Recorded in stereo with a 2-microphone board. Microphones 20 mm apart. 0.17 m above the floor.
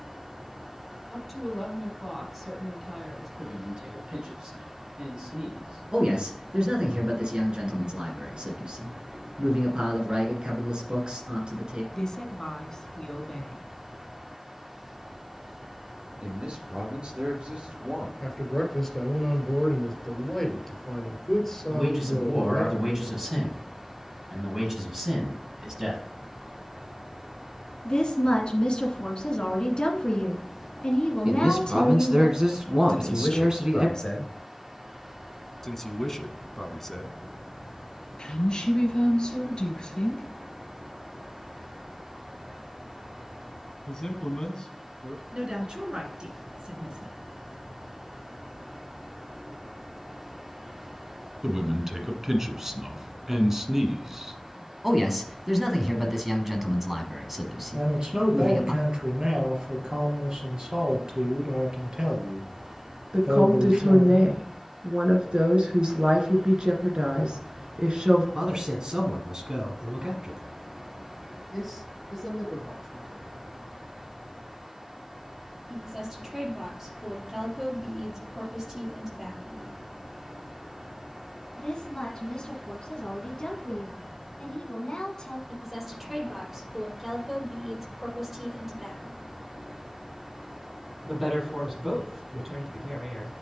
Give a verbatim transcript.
Up to eleven o'clock, certain attire is permitted to pinches and sneeze. Oh yes, there's nothing here but this young gentleman's library, said Lucy, moving a pile of ragged, coverless books onto the table. This advice we obey. In this province there exists one. After breakfast, I went on board and was delighted to find a good solid... The wages of war are the wages of sin, and the wages of sin is death. This much Mister Forbes has already done for you, and he will In now this province there exists one. Since you wish it, Bobby said. Since you wish it, Bobby said. Can she be found, sir, do you think? His implements... No doubt you're right, dear, said Miss Smith. The women take a pinch of snuff and sneeze. Oh yes, there's nothing here but this young gentleman's library, said Lucy. And it's no bad country now for calmness and solitude, I can tell you. The Comte de Tournay, one of those whose life would be jeopardized if Chauvelin... Father said someone must go and look after them. This is a liberal box. He possessed a trade box full of calico, beads, porpoise teeth, and tobacco. This much Mister Forbes has already done for you, and he will now tell... He possessed a trade box full of calico, beads, porpoise teeth, and tobacco. The better Forbes both returned to the clear air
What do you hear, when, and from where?
1.1 s a woman speaking: 5° right (ahead or behind), 4 m
3.4 s a man speaking: 55° right (ahead or behind), 3 m
5.9 s a man speaking: 50° right (ahead or behind), 2.5 m
11.9 s a woman speaking: 30° left (ahead or behind), 1.3 m
16.2 s a man speaking: 60° right (ahead or behind), 3.5 m
18.2 s a man speaking: 10° left (ahead or behind), 2.5 m
21.7 s a man speaking: 30° right (ahead or behind), 4.5 m
27.9 s a woman speaking: 45° left (ahead or behind), 2 m
31.2 s a man speaking: 35° right (ahead or behind), 1.9 m
32.9 s a man speaking: 35° left (ahead or behind), 2.5 m
35.6 s a man speaking: 15° left (ahead or behind), 1.3 m
38.2 s a woman speaking: 45° left (ahead or behind), 3 m
43.9 s a man speaking: 30° left (ahead or behind), 1.6 m
45.3 s a woman speaking: 50° right (ahead or behind), 2.5 m
51.4 s a man speaking: 25° right (ahead or behind), 1.4 m
54.8 s a man speaking: 10° right (ahead or behind), 1.2 m
57.7 s a man speaking: 45° right (ahead or behind), 3.5 m
63.1 s a woman speaking: 55° right (ahead or behind), 2 m
68.3 s a man speaking: 35° right (ahead or behind), 1.6 m
71.5 s a man speaking: 5° right (ahead or behind), 4.5 m
75.7 s a woman speaking: 20° right (ahead or behind), 4.5 m
81.6 s a woman speaking: 40° left (ahead or behind), 1.9 m
85.5 s a woman speaking: 15° right (ahead or behind), 4.5 m
91.0 s a woman speaking: 10° right (ahead or behind), 5 m